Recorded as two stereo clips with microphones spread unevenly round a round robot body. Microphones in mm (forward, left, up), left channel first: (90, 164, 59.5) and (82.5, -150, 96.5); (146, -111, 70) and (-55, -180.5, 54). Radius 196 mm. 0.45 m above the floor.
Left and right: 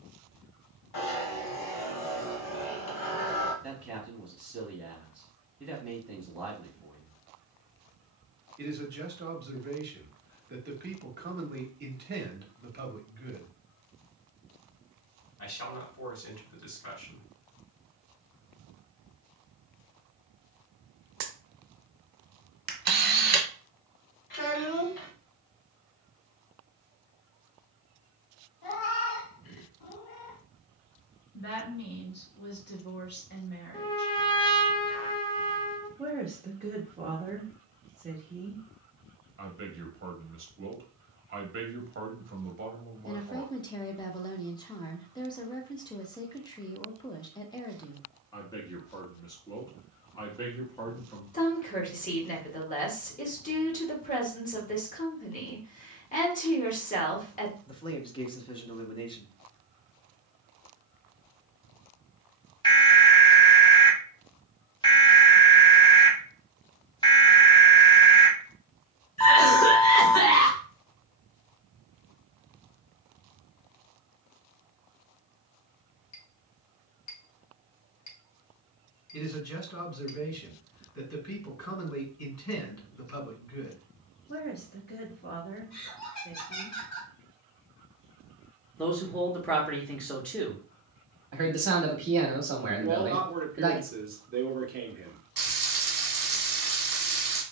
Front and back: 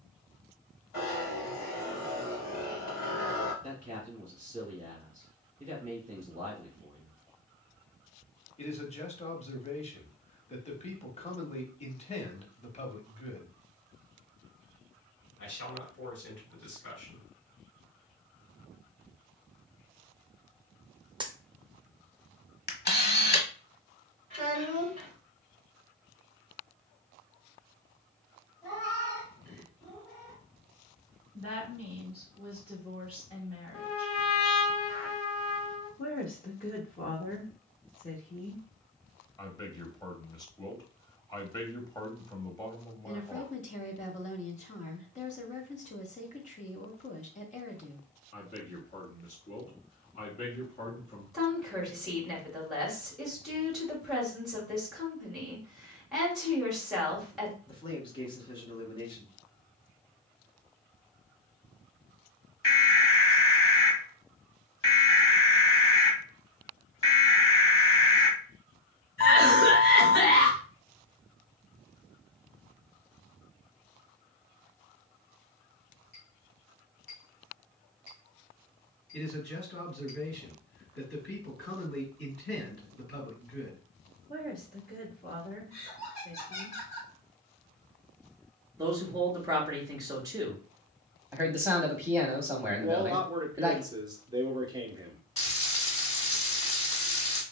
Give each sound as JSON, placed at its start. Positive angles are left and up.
{"t": 0.9, "sound": "a zipper", "azimuth_deg": 60, "distance_m": 1.1}
{"t": 3.6, "sound": "a man speaking", "azimuth_deg": 170, "distance_m": 1.4}
{"t": 8.6, "sound": "a man speaking", "azimuth_deg": -35, "distance_m": 1.1}
{"t": 15.4, "sound": "a man speaking", "azimuth_deg": 55, "distance_m": 1.9}
{"t": 21.2, "sound": "a dropped coin", "azimuth_deg": -90, "distance_m": 0.6}
{"t": 22.7, "sound": "a camera shutter", "azimuth_deg": -30, "distance_m": 1.2}
{"t": 24.3, "sound": "a child speaking", "azimuth_deg": 105, "distance_m": 1.6}
{"t": 28.6, "sound": "a cat meowing", "azimuth_deg": 100, "distance_m": 0.6}
{"t": 31.3, "sound": "a woman speaking", "azimuth_deg": 75, "distance_m": 1.5}
{"t": 33.7, "sound": "a trumpet", "azimuth_deg": 15, "distance_m": 1.0}
{"t": 36.0, "sound": "a woman speaking", "azimuth_deg": -20, "distance_m": 0.9}
{"t": 39.4, "sound": "a man speaking", "azimuth_deg": -50, "distance_m": 1.0}
{"t": 43.0, "sound": "a woman speaking", "azimuth_deg": 35, "distance_m": 0.7}
{"t": 48.3, "sound": "a man speaking", "azimuth_deg": 30, "distance_m": 1.0}
{"t": 51.3, "sound": "a woman speaking", "azimuth_deg": 115, "distance_m": 1.1}
{"t": 57.7, "sound": "a man speaking", "azimuth_deg": 60, "distance_m": 0.7}
{"t": 62.6, "sound": "an alarm", "azimuth_deg": 15, "distance_m": 1.3}
{"t": 69.2, "sound": "a cough", "azimuth_deg": 60, "distance_m": 2.0}
{"t": 76.1, "sound": "a clink", "azimuth_deg": 75, "distance_m": 0.8}
{"t": 79.1, "sound": "a man speaking", "azimuth_deg": 60, "distance_m": 2.0}
{"t": 84.3, "sound": "a woman speaking", "azimuth_deg": 60, "distance_m": 1.4}
{"t": 85.7, "sound": "laughter", "azimuth_deg": 65, "distance_m": 2.0}
{"t": 88.8, "sound": "a man speaking", "azimuth_deg": 155, "distance_m": 0.8}
{"t": 91.3, "sound": "a man speaking", "azimuth_deg": -90, "distance_m": 1.1}
{"t": 92.8, "sound": "a man speaking", "azimuth_deg": -125, "distance_m": 0.8}
{"t": 95.4, "sound": "frying", "azimuth_deg": -35, "distance_m": 1.4}